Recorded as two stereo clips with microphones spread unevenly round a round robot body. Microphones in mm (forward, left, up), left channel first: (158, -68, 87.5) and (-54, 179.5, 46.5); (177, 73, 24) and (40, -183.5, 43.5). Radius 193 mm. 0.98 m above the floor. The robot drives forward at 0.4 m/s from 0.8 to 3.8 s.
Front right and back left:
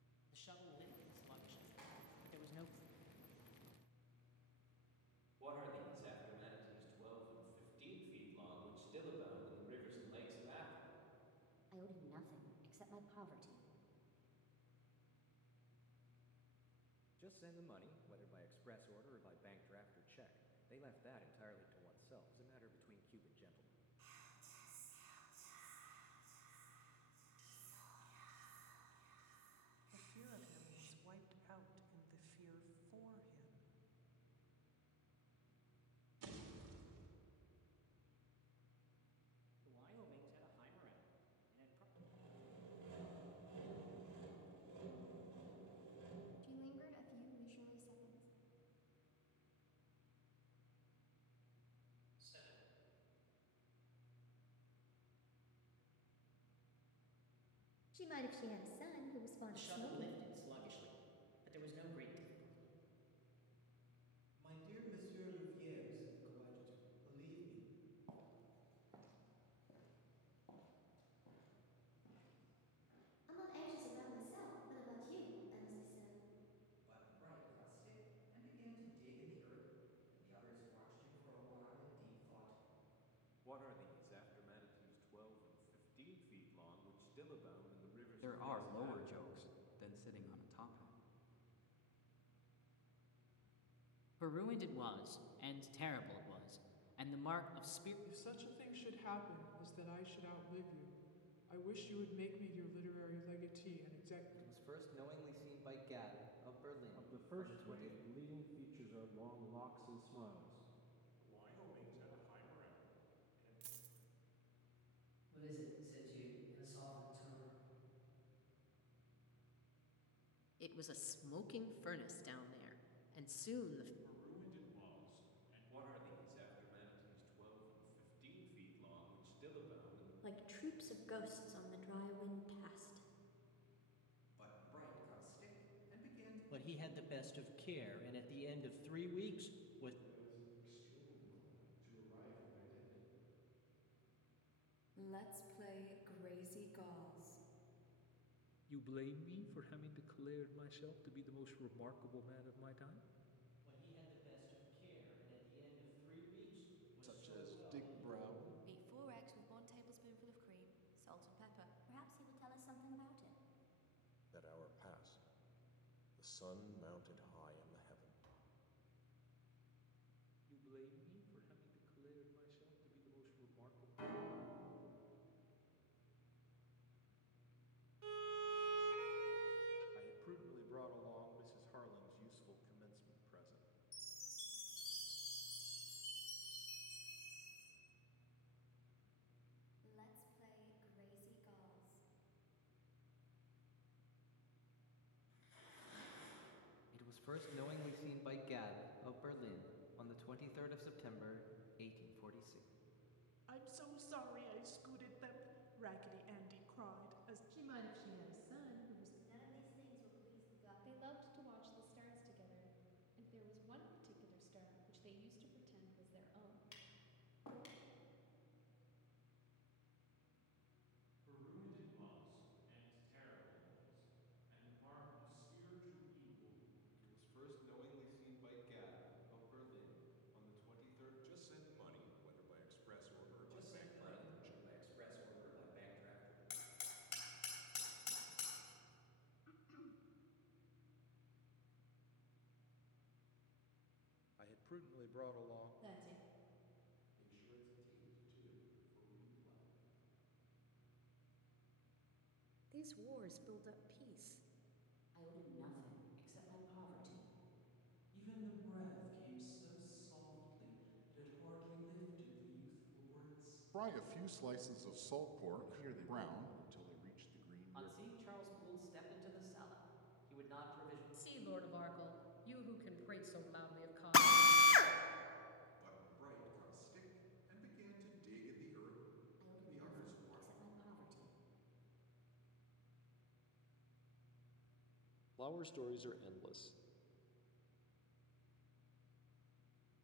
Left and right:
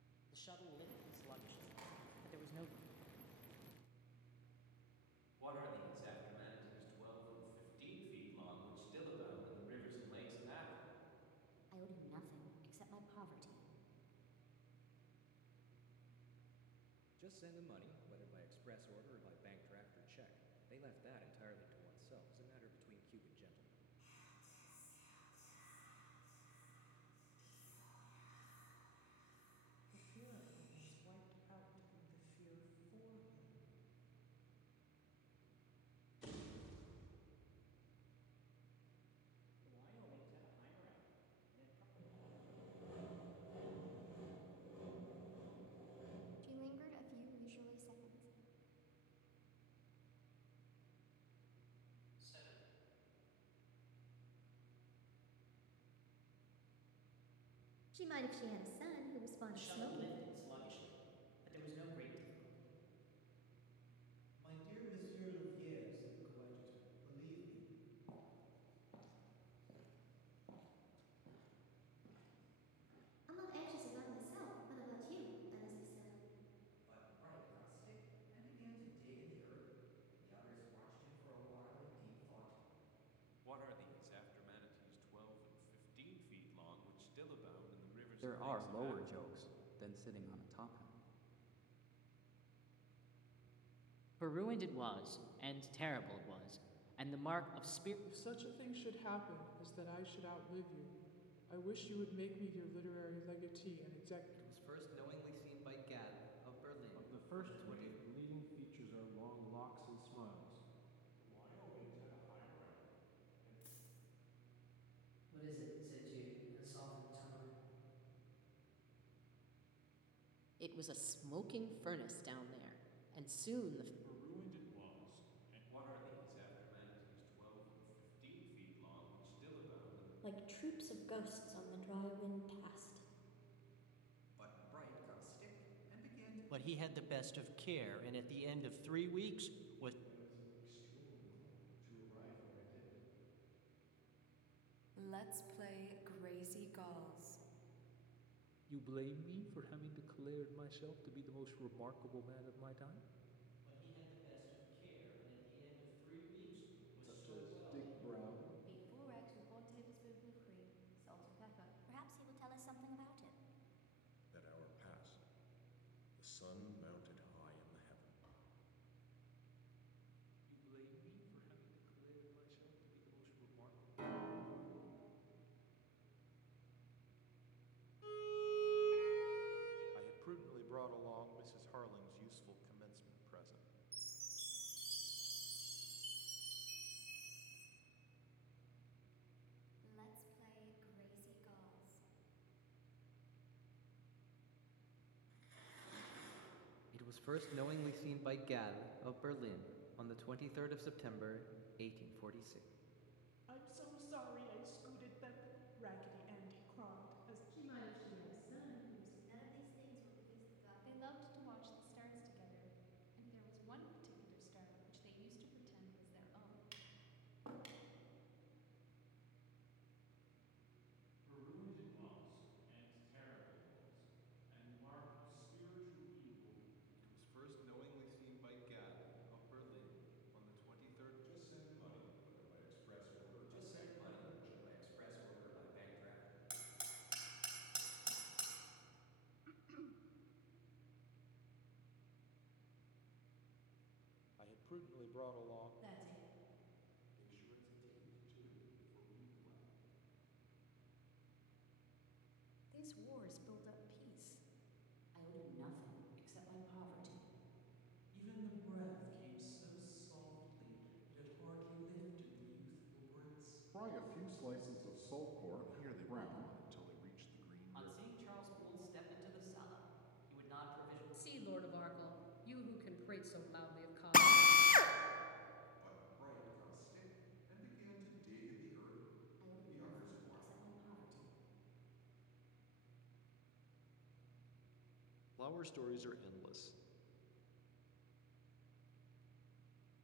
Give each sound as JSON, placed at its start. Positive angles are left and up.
{"t": 0.3, "sound": "a man speaking", "azimuth_deg": -15, "distance_m": 1.1}
{"t": 1.8, "sound": "a crack", "azimuth_deg": -115, "distance_m": 3.0}
{"t": 5.4, "sound": "a man speaking", "azimuth_deg": -155, "distance_m": 3.0}
{"t": 11.7, "sound": "a woman speaking", "azimuth_deg": -150, "distance_m": 1.1}
{"t": 17.2, "sound": "a man speaking", "azimuth_deg": -145, "distance_m": 0.5}
{"t": 24.0, "sound": "whispering", "azimuth_deg": 130, "distance_m": 1.3}
{"t": 29.9, "sound": "a woman speaking", "azimuth_deg": 130, "distance_m": 1.1}
{"t": 36.2, "sound": "a pop", "azimuth_deg": 150, "distance_m": 2.0}
{"t": 39.6, "sound": "a man speaking", "azimuth_deg": 175, "distance_m": 1.0}
{"t": 42.0, "sound": "sawing", "azimuth_deg": 155, "distance_m": 3.0}
{"t": 46.4, "sound": "a woman speaking", "azimuth_deg": -100, "distance_m": 0.9}
{"t": 52.2, "sound": "a man speaking", "azimuth_deg": -160, "distance_m": 4.5}
{"t": 57.9, "sound": "a woman speaking", "azimuth_deg": -110, "distance_m": 0.7}
{"t": 59.5, "sound": "a man speaking", "azimuth_deg": -175, "distance_m": 1.8}
{"t": 64.4, "sound": "a man speaking", "azimuth_deg": -160, "distance_m": 4.0}
{"t": 68.1, "sound": "footsteps", "azimuth_deg": 95, "distance_m": 1.4}
{"t": 73.3, "sound": "a woman speaking", "azimuth_deg": -70, "distance_m": 2.5}
{"t": 76.8, "sound": "a man speaking", "azimuth_deg": -160, "distance_m": 5.0}
{"t": 83.5, "sound": "a man speaking", "azimuth_deg": -135, "distance_m": 1.0}
{"t": 88.2, "sound": "a man speaking", "azimuth_deg": -40, "distance_m": 0.9}
{"t": 94.2, "sound": "a man speaking", "azimuth_deg": -20, "distance_m": 0.7}
{"t": 98.0, "sound": "a woman speaking", "azimuth_deg": -10, "distance_m": 0.9}
{"t": 104.3, "sound": "a man speaking", "azimuth_deg": -155, "distance_m": 1.0}
{"t": 107.0, "sound": "a man speaking", "azimuth_deg": -150, "distance_m": 0.5}
{"t": 111.2, "sound": "a man speaking", "azimuth_deg": 140, "distance_m": 3.0}
{"t": 113.6, "sound": "a dropped coin", "azimuth_deg": 160, "distance_m": 0.6}
{"t": 115.3, "sound": "a man speaking", "azimuth_deg": -100, "distance_m": 5.0}
{"t": 120.6, "sound": "a woman speaking", "azimuth_deg": -50, "distance_m": 0.6}
{"t": 124.0, "sound": "a man speaking", "azimuth_deg": -50, "distance_m": 2.5}
{"t": 125.7, "sound": "a man speaking", "azimuth_deg": -170, "distance_m": 2.0}
{"t": 130.2, "sound": "a woman speaking", "azimuth_deg": 0, "distance_m": 0.9}
{"t": 134.3, "sound": "a man speaking", "azimuth_deg": -90, "distance_m": 3.0}
{"t": 136.5, "sound": "a man speaking", "azimuth_deg": -115, "distance_m": 0.6}
{"t": 140.0, "sound": "a man speaking", "azimuth_deg": -150, "distance_m": 5.0}
{"t": 145.0, "sound": "a woman speaking", "azimuth_deg": -120, "distance_m": 1.0}
{"t": 148.7, "sound": "a man speaking", "azimuth_deg": -50, "distance_m": 0.5}
{"t": 153.6, "sound": "a man speaking", "azimuth_deg": -120, "distance_m": 4.5}
{"t": 157.0, "sound": "a man speaking", "azimuth_deg": 145, "distance_m": 1.1}
{"t": 158.7, "sound": "a woman speaking", "azimuth_deg": 145, "distance_m": 0.9}
{"t": 161.9, "sound": "a woman speaking", "azimuth_deg": -100, "distance_m": 1.1}
{"t": 164.3, "sound": "a man speaking", "azimuth_deg": 35, "distance_m": 0.8}
{"t": 168.2, "sound": "tapping", "azimuth_deg": 155, "distance_m": 1.1}
{"t": 170.5, "sound": "a man speaking", "azimuth_deg": -140, "distance_m": 1.3}
{"t": 174.0, "sound": "a piano", "azimuth_deg": -55, "distance_m": 4.5}
{"t": 178.0, "sound": "a violin", "azimuth_deg": 120, "distance_m": 1.4}
{"t": 179.9, "sound": "a man speaking", "azimuth_deg": -110, "distance_m": 0.7}
{"t": 183.9, "sound": "a chime", "azimuth_deg": -70, "distance_m": 4.0}
{"t": 189.8, "sound": "a woman speaking", "azimuth_deg": -85, "distance_m": 1.9}
{"t": 195.3, "sound": "tearing paper", "azimuth_deg": -65, "distance_m": 4.0}
{"t": 196.9, "sound": "a man speaking", "azimuth_deg": -80, "distance_m": 0.5}
{"t": 203.5, "sound": "a woman speaking", "azimuth_deg": 170, "distance_m": 1.0}
{"t": 207.5, "sound": "a woman speaking", "azimuth_deg": 105, "distance_m": 1.5}
{"t": 209.2, "sound": "a woman speaking", "azimuth_deg": -130, "distance_m": 3.5}
{"t": 210.8, "sound": "a woman speaking", "azimuth_deg": -160, "distance_m": 1.2}
{"t": 216.7, "sound": "tapping", "azimuth_deg": -85, "distance_m": 1.8}
{"t": 221.2, "sound": "a man speaking", "azimuth_deg": -170, "distance_m": 3.5}
{"t": 227.0, "sound": "a man speaking", "azimuth_deg": -90, "distance_m": 2.5}
{"t": 231.2, "sound": "a man speaking", "azimuth_deg": 135, "distance_m": 2.0}
{"t": 233.5, "sound": "a man speaking", "azimuth_deg": -160, "distance_m": 3.0}
{"t": 236.5, "sound": "hammering", "azimuth_deg": -45, "distance_m": 3.5}
{"t": 239.5, "sound": "throat clearing", "azimuth_deg": -70, "distance_m": 0.6}
{"t": 244.4, "sound": "a man speaking", "azimuth_deg": 10, "distance_m": 0.5}
{"t": 245.8, "sound": "a woman speaking", "azimuth_deg": -155, "distance_m": 1.3}
{"t": 247.2, "sound": "a man speaking", "azimuth_deg": -105, "distance_m": 3.0}
{"t": 252.7, "sound": "a woman speaking", "azimuth_deg": 70, "distance_m": 0.7}
{"t": 255.1, "sound": "a woman speaking", "azimuth_deg": -105, "distance_m": 3.0}
{"t": 258.1, "sound": "a woman speaking", "azimuth_deg": -100, "distance_m": 4.0}
{"t": 263.7, "sound": "a man speaking", "azimuth_deg": 155, "distance_m": 0.7}
{"t": 265.6, "sound": "a man speaking", "azimuth_deg": -165, "distance_m": 0.7}
{"t": 267.7, "sound": "a man speaking", "azimuth_deg": -145, "distance_m": 2.0}
{"t": 271.1, "sound": "a woman speaking", "azimuth_deg": 10, "distance_m": 1.0}
{"t": 274.1, "sound": "a drill", "azimuth_deg": 5, "distance_m": 0.7}
{"t": 275.7, "sound": "a man speaking", "azimuth_deg": 180, "distance_m": 2.5}
{"t": 279.4, "sound": "a woman speaking", "azimuth_deg": 180, "distance_m": 2.0}
{"t": 285.4, "sound": "a man speaking", "azimuth_deg": 30, "distance_m": 0.6}